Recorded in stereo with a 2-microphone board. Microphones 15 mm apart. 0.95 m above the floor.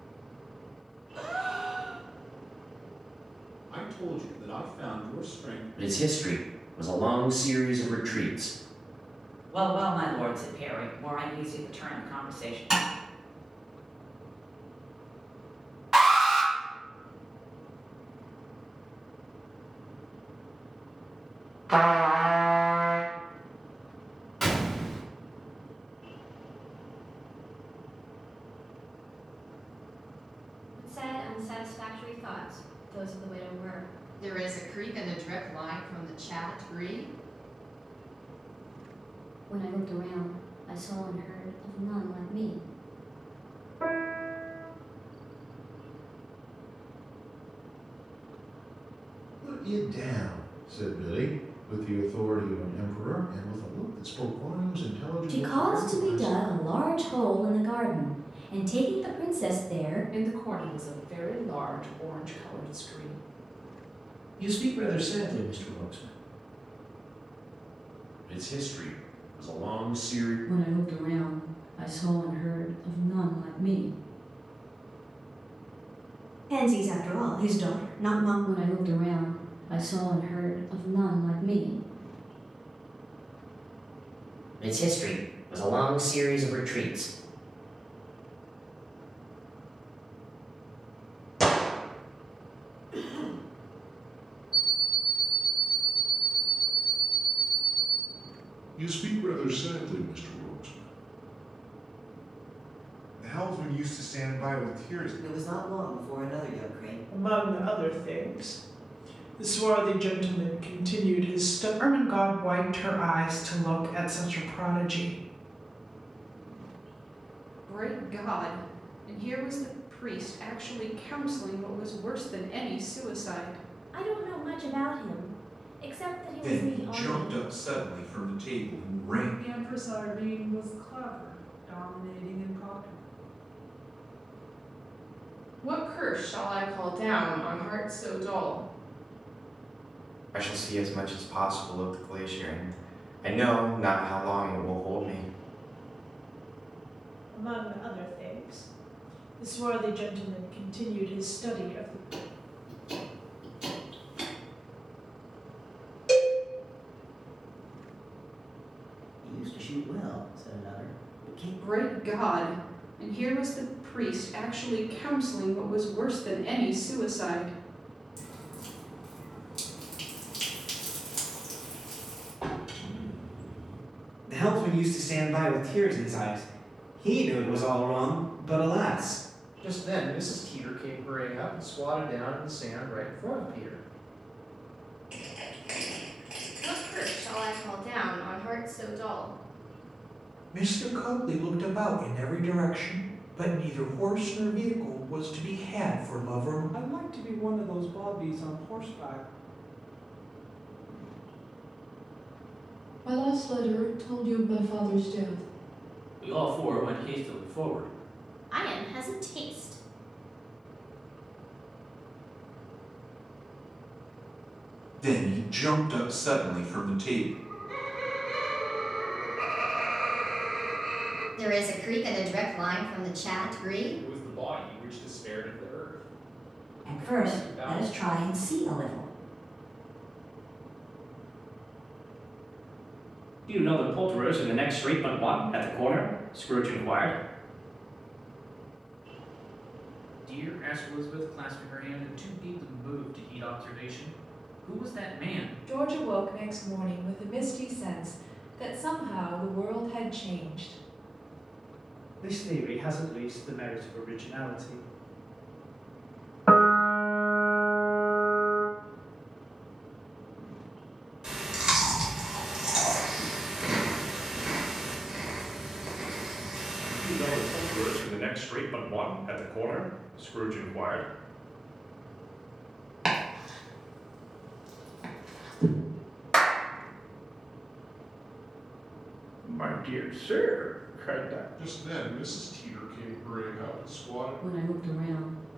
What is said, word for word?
I told you that I found your strength. But its history was a long series of retreats. Well, well, my lord, said Perry, more uneasy to turn the conversation. Unsatisfactory thoughts, those of the widow were. There is a creak and a drip line from the chat read. When I looked around, I saw and heard of none like me. Put you down, said Billy, with the authority of an emperor and with a look that spoke volumes intelligent. She caused to be dug a large hole in the garden, and taking the princess there, in the corner was a very large orange-colored screen. You speak rather sadly, Mister Wilkesman. Its history was a long series. When I looked around, I saw and heard of none like me. Pansies, after all, his daughter, not Mom. When I looked around, I saw and heard of none like me. Its history was a long series of retreats. You speak rather sadly, Mister Wilkesman. The helmsman used to stand by with tears. It was not long before another young crane. Among other things, the swarthy gentleman continued his study. Ermengarde wiped her eyes to look at such a prodigy. Great God! And here was the priest actually counseling what was worse than any suicide. I don't know much about him. Except that he was then he jumped up suddenly from the table and ran. The Empress Irene was clever, dominating and popular. What curse shall I call down on hearts so dull? I shall see as much as possible of the glacier, and I know not how long it will hold me. Among other things, the swarthy gentleman continued his study of the well, said another. Great God! And here was the priest actually counseling what was worse than any suicide. The helmsman used to stand by with tears in his eyes. He knew it was all wrong, but alas. Just then, Missus Teeter came hurrying up and squatted down in the sand right in front of Peter. What curse shall I call down on hearts so dull? Mister Copley looked about in every direction, but neither horse nor vehicle was to be had for love or... I'd like to be one of those bobbies on horseback. My last letter told you of my father's death. We all four went hastily forward. Ian has a taste. Then he jumped up suddenly from the table. There is a creak and a direct line from the chat read. It was the body which despaired of the earth. And first, let us try and see a little. Do you know the poulterers in the next street but one, at the corner? Scrooge inquired. Dear, asked Elizabeth, clasping her hand and too deeply moved to heed observation. Who was that man? George awoke next morning with a misty sense that somehow the world had changed. This theory has at least the merit of originality. You know the poulterers in the next street but one, at the corner? Scrooge inquired. My dear sir, cried that. Just then, Missus Teeter came hurrying up and squatted. When I looked around,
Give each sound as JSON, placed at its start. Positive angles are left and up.
{"t": 1.1, "sound": "a gasp", "side_deg": -30, "distance_m": 0.6}
{"t": 3.7, "sound": "a man speaking", "side_deg": -30, "distance_m": 1.1}
{"t": 5.8, "sound": "a man speaking", "side_deg": -10, "distance_m": 1.2}
{"t": 9.5, "sound": "a woman speaking", "side_deg": -40, "distance_m": 1.1}
{"t": 12.7, "sound": "tapping", "side_deg": -35, "distance_m": 1.4}
{"t": 15.9, "sound": "an alarm", "side_deg": -40, "distance_m": 1.0}
{"t": 21.7, "sound": "a trumpet", "side_deg": -15, "distance_m": 0.5}
{"t": 24.4, "sound": "a gunshot", "side_deg": 10, "distance_m": 0.8}
{"t": 30.8, "sound": "a woman speaking", "side_deg": -35, "distance_m": 1.4}
{"t": 34.2, "sound": "a woman speaking", "side_deg": -70, "distance_m": 1.3}
{"t": 39.5, "sound": "a woman speaking", "side_deg": 25, "distance_m": 0.8}
{"t": 43.8, "sound": "a piano", "side_deg": -15, "distance_m": 0.7}
{"t": 49.4, "sound": "a man speaking", "side_deg": -35, "distance_m": 1.3}
{"t": 55.3, "sound": "a woman speaking", "side_deg": -30, "distance_m": 0.7}
{"t": 60.1, "sound": "a woman speaking", "side_deg": -70, "distance_m": 1.0}
{"t": 64.4, "sound": "a man speaking", "side_deg": -70, "distance_m": 1.2}
{"t": 68.2, "sound": "a man speaking", "side_deg": -35, "distance_m": 1.3}
{"t": 70.5, "sound": "a woman speaking", "side_deg": -5, "distance_m": 1.2}
{"t": 76.5, "sound": "a woman speaking", "side_deg": -50, "distance_m": 0.8}
{"t": 78.5, "sound": "a woman speaking", "side_deg": -65, "distance_m": 0.6}
{"t": 84.6, "sound": "a man speaking", "side_deg": -50, "distance_m": 0.8}
{"t": 91.4, "sound": "a gunshot", "side_deg": 10, "distance_m": 0.8}
{"t": 92.9, "sound": "a cough", "side_deg": 20, "distance_m": 1.0}
{"t": 94.5, "sound": "an alarm clock", "side_deg": -45, "distance_m": 1.2}
{"t": 98.8, "sound": "a man speaking", "side_deg": -45, "distance_m": 0.6}
{"t": 103.2, "sound": "a man speaking", "side_deg": -75, "distance_m": 1.2}
{"t": 105.2, "sound": "a man speaking", "side_deg": -50, "distance_m": 1.0}
{"t": 107.1, "sound": "a woman speaking", "side_deg": 25, "distance_m": 0.6}
{"t": 111.8, "sound": "a woman speaking", "side_deg": -20, "distance_m": 0.7}
{"t": 117.7, "sound": "a woman speaking", "side_deg": 35, "distance_m": 0.6}
{"t": 123.9, "sound": "a woman speaking", "side_deg": -50, "distance_m": 0.6}
{"t": 126.4, "sound": "a man speaking", "side_deg": -30, "distance_m": 1.1}
{"t": 129.4, "sound": "a woman speaking", "side_deg": -10, "distance_m": 1.0}
{"t": 135.6, "sound": "a woman speaking", "side_deg": 40, "distance_m": 0.9}
{"t": 140.3, "sound": "a man speaking", "side_deg": -30, "distance_m": 1.3}
{"t": 147.3, "sound": "a woman speaking", "side_deg": -65, "distance_m": 1.1}
{"t": 152.1, "sound": "ticking", "side_deg": -50, "distance_m": 1.3}
{"t": 156.1, "sound": "a cowbell", "side_deg": 10, "distance_m": 1.0}
{"t": 159.2, "sound": "a man speaking", "side_deg": -30, "distance_m": 0.5}
{"t": 161.6, "sound": "a woman speaking", "side_deg": 0, "distance_m": 0.6}
{"t": 168.2, "sound": "dripping", "side_deg": 20, "distance_m": 0.9}
{"t": 172.4, "sound": "a drawer", "side_deg": -35, "distance_m": 1.3}
{"t": 174.3, "sound": "a man speaking", "side_deg": -15, "distance_m": 0.9}
{"t": 179.6, "sound": "a man speaking", "side_deg": -15, "distance_m": 1.1}
{"t": 185.1, "sound": "crushing", "side_deg": -85, "distance_m": 1.0}
{"t": 186.6, "sound": "a woman speaking", "side_deg": 35, "distance_m": 1.1}
{"t": 190.5, "sound": "a man speaking", "side_deg": -5, "distance_m": 0.7}
{"t": 196.7, "sound": "a woman speaking", "side_deg": -35, "distance_m": 0.6}
{"t": 203.1, "sound": "a woman speaking", "side_deg": -35, "distance_m": 1.4}
{"t": 206.2, "sound": "a man speaking", "side_deg": -45, "distance_m": 0.6}
{"t": 208.5, "sound": "a woman speaking", "side_deg": -40, "distance_m": 0.5}
{"t": 215.0, "sound": "a man speaking", "side_deg": -5, "distance_m": 0.8}
{"t": 217.3, "sound": "laughter", "side_deg": 20, "distance_m": 1.1}
{"t": 221.4, "sound": "a woman speaking", "side_deg": -25, "distance_m": 1.1}
{"t": 224.0, "sound": "a man speaking", "side_deg": -30, "distance_m": 1.4}
{"t": 226.8, "sound": "a woman speaking", "side_deg": -40, "distance_m": 1.4}
{"t": 233.5, "sound": "a man speaking", "side_deg": 10, "distance_m": 0.9}
{"t": 240.3, "sound": "a man speaking", "side_deg": -75, "distance_m": 0.8}
{"t": 245.7, "sound": "a woman speaking", "side_deg": 20, "distance_m": 0.7}
{"t": 252.2, "sound": "a man speaking", "side_deg": -55, "distance_m": 1.3}
{"t": 256.5, "sound": "a piano", "side_deg": 65, "distance_m": 0.7}
{"t": 261.2, "sound": "chewing", "side_deg": -50, "distance_m": 0.6}
{"t": 267.0, "sound": "a man speaking", "side_deg": 0, "distance_m": 0.6}
{"t": 273.1, "sound": "chopping", "side_deg": -35, "distance_m": 0.5}
{"t": 276.3, "sound": "a clap", "side_deg": 60, "distance_m": 0.6}
{"t": 279.4, "sound": "a man speaking", "side_deg": -15, "distance_m": 1.0}
{"t": 281.6, "sound": "a man speaking", "side_deg": 25, "distance_m": 1.0}
{"t": 284.4, "sound": "a woman speaking", "side_deg": -60, "distance_m": 0.8}